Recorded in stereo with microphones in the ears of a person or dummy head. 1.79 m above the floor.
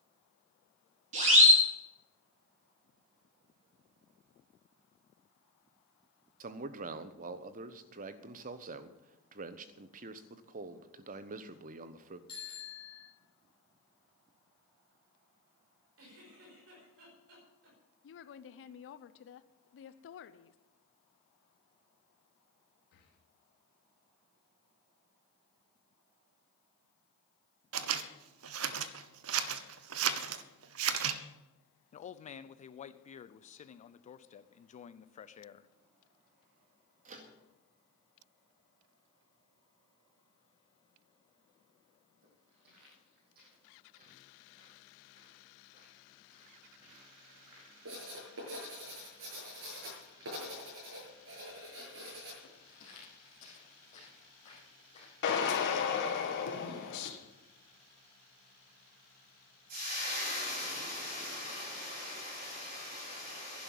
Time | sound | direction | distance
1.1 | a siren | 45° right (ahead or behind) | 4 m
6.4 | a man speaking | 50° right (ahead or behind) | 0.9 m
12.3 | a bicycle bell | 35° left (ahead or behind) | 4 m
16.0 | a giggle | 80° right | 5 m
18.0 | a woman speaking | 65° left (ahead or behind) | 0.7 m
22.9 | breathing | 60° left (ahead or behind) | 2 m
27.7 | scissors | 85° right | 0.9 m
31.9 | a man speaking | 45° left (ahead or behind) | 0.7 m
37.0 | a microwave | 45° right (ahead or behind) | 1.9 m
42.2 | footsteps | 55° right (ahead or behind) | 5.5 m
47.9 | writing | 75° right (ahead or behind) | 7 m
52.4 | footsteps | 55° left (ahead or behind) | 4 m
55.2 | a drill | 65° left (ahead or behind) | 1.9 m
59.7 | frying | 45° right (ahead or behind) | 7.5 m